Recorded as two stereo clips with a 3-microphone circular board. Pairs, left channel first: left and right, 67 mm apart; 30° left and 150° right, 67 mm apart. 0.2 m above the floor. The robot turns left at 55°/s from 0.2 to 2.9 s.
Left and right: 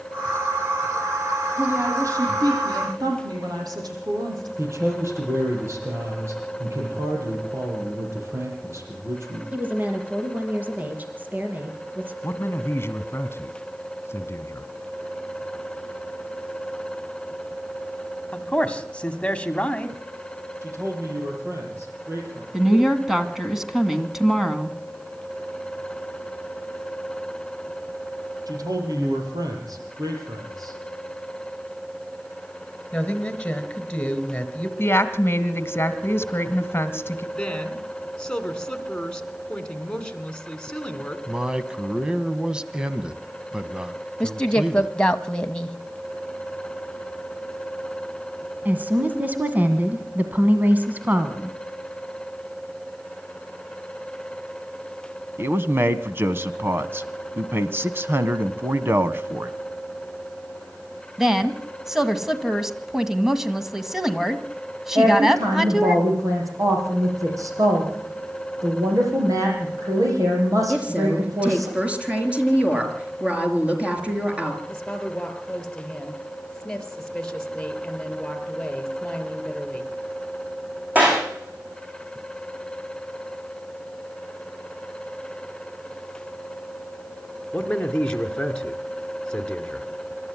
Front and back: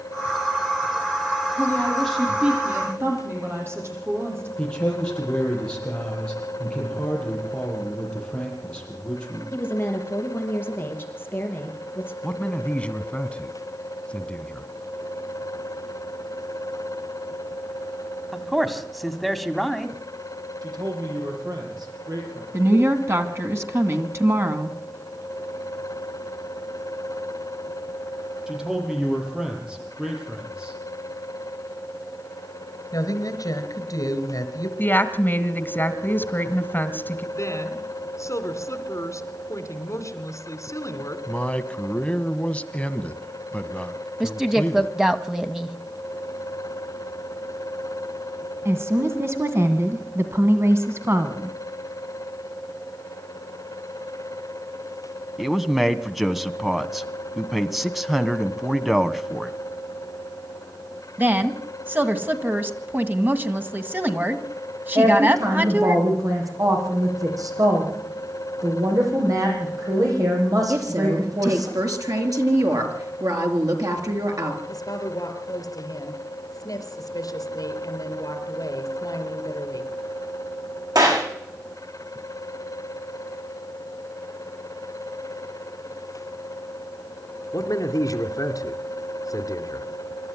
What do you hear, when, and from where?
1.6 s a woman speaking: 25° right, 8 m; by 4.5 s 100° right, 8 m
4.6 s a man speaking: 45° right, 7 m
9.5 s a woman speaking: 25° right, 5 m
12.2 s a man speaking: 90° left, 1.7 m
18.3 s a man speaking: 120° left, 1.6 m
20.6 s a man speaking: 135° right, 7.5 m
22.5 s a woman speaking: 175° right, 1.9 m
28.5 s a man speaking: 70° right, 6 m
32.9 s a woman speaking: 15° left, 3.5 m
34.8 s a woman speaking: 65° left, 1.7 m
37.4 s a woman speaking: 15° left, 2.5 m
41.3 s a man speaking: 25° right, 1.2 m
44.2 s a woman speaking: 140° left, 1.0 m
48.6 s a woman speaking: 140° right, 1.5 m
55.4 s a man speaking: 65° right, 1.2 m
61.2 s a woman speaking: 170° right, 1.6 m
65.0 s a woman speaking: 120° right, 8.5 m
70.7 s a woman speaking: 160° right, 4 m
74.7 s a woman speaking: 10° left, 3.5 m
81.0 s a clap: 155° right, 9 m
87.5 s a man speaking: 15° left, 2.5 m